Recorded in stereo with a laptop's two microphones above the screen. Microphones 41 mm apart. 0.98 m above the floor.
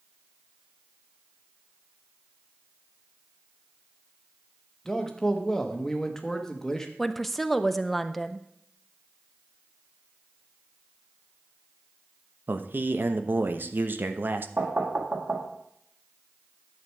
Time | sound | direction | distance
4.8 | a man speaking | 10° left (ahead or behind) | 1.1 m
7.0 | a woman speaking | 5° left (ahead or behind) | 0.6 m
12.5 | a man speaking | 50° right (ahead or behind) | 0.9 m
14.6 | knocking | 45° right (ahead or behind) | 1.3 m